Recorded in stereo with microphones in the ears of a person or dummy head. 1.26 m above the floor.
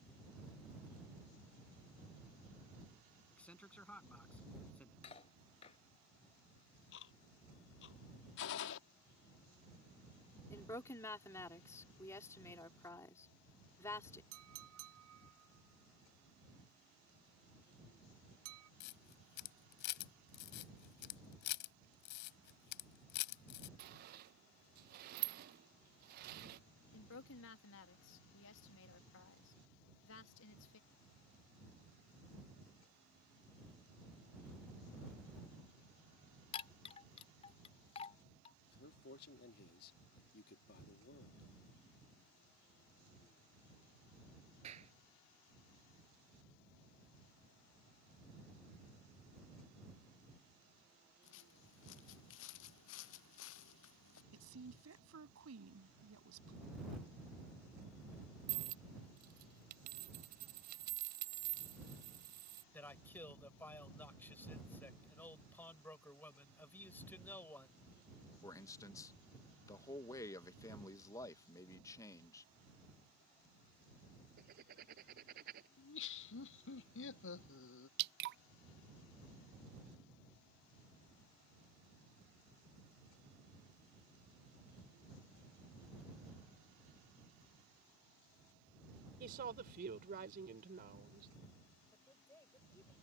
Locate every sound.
3.3 s a man speaking: centre (ahead or behind)
5.0 s cutlery clinking: 25° left (ahead or behind)
6.5 s ticking: 60° left (ahead or behind)
8.4 s a gunshot: 60° left (ahead or behind)
10.5 s a woman speaking: 5° left (ahead or behind)
14.3 s a clink: 75° right (ahead or behind)
18.8 s a camera shutter: 65° left (ahead or behind)
23.8 s a sliding door: 60° right (ahead or behind)
26.9 s a woman speaking: 60° left (ahead or behind)
36.5 s a chime: 25° left (ahead or behind)
38.7 s a man speaking: 45° left (ahead or behind)
44.6 s a clap: 45° right (ahead or behind)
51.2 s footsteps: 65° left (ahead or behind); by 54.2 s 75° left (ahead or behind)
54.3 s a woman speaking: 80° right
58.5 s a dropped coin: 55° right (ahead or behind)
62.7 s a man speaking: 5° left (ahead or behind)
68.4 s a man speaking: 10° left (ahead or behind)
74.4 s writing: 60° right (ahead or behind)
75.8 s laughter: 70° left (ahead or behind)
78.0 s dripping: 65° right (ahead or behind)
89.2 s a woman speaking: 60° right (ahead or behind)
91.9 s a woman speaking: 5° left (ahead or behind)